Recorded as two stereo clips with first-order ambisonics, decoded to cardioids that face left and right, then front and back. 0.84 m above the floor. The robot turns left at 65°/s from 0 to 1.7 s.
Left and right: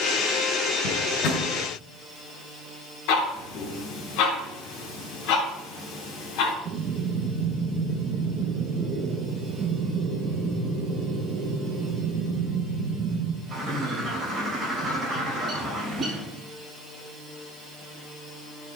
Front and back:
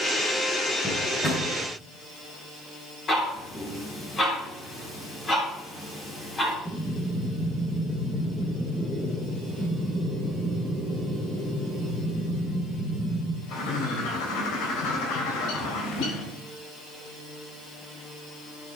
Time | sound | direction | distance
0.8 | a drawer | 95° left | 3 m
3.1 | ticking | 75° left | 3 m
6.7 | breathing | 85° right | 1.1 m
13.5 | a bird | 20° right | 4 m